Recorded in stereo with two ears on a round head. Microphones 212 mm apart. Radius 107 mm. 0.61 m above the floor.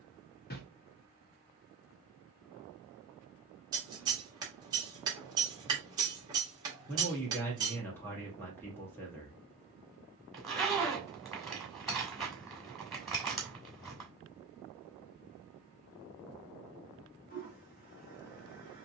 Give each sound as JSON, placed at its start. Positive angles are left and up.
{"t": 0.5, "sound": "a whoosh", "side_deg": 40, "distance_m": 0.9}
{"t": 3.7, "sound": "scissors", "side_deg": -15, "distance_m": 1.3}
{"t": 6.9, "sound": "a man speaking", "side_deg": 10, "distance_m": 1.0}
{"t": 10.3, "sound": "a zipper", "side_deg": 0, "distance_m": 1.4}
{"t": 17.3, "sound": "a toilet flushing", "side_deg": 35, "distance_m": 1.1}